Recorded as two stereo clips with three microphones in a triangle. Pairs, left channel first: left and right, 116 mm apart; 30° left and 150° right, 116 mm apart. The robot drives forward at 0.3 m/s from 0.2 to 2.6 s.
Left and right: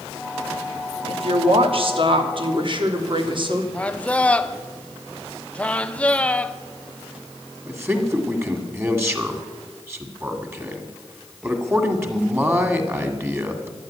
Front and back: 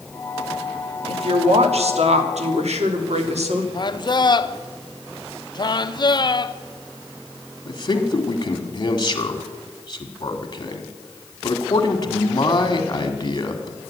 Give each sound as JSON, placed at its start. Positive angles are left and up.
{"t": 1.0, "sound": "a woman speaking", "azimuth_deg": -120, "distance_m": 1.5}
{"t": 3.7, "sound": "a man speaking", "azimuth_deg": 15, "distance_m": 0.6}
{"t": 7.7, "sound": "a man speaking", "azimuth_deg": -20, "distance_m": 1.9}